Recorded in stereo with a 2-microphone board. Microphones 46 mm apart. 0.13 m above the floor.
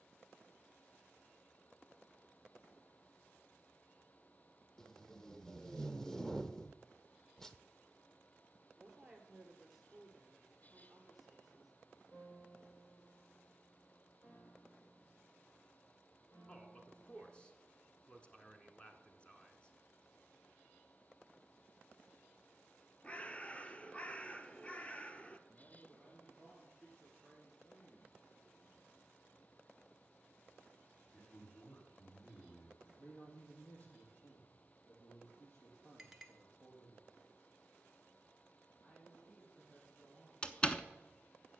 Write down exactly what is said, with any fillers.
Oh, of course. Blood's irony laughed in his eyes. It was work you knew. May not even miss your food, but will increase your time for the whole week. I will eat the best of all.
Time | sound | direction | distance
4.8 | tape being pulled | 10° left (ahead or behind) | 0.7 m
8.8 | a woman speaking | 5° right (ahead or behind) | 2.5 m
12.1 | a piano | 30° left (ahead or behind) | 4 m
16.5 | a man speaking | 20° left (ahead or behind) | 1.4 m
23.0 | a bird | 25° left (ahead or behind) | 0.8 m
25.5 | a man speaking | 5° left (ahead or behind) | 2 m
31.1 | a man speaking | 65° left (ahead or behind) | 7.5 m
33.0 | a man speaking | 40° left (ahead or behind) | 3.5 m
36.0 | a clink | 5° right (ahead or behind) | 1.1 m
38.8 | a woman speaking | 20° right (ahead or behind) | 6 m
40.4 | a door slam | 20° left (ahead or behind) | 0.7 m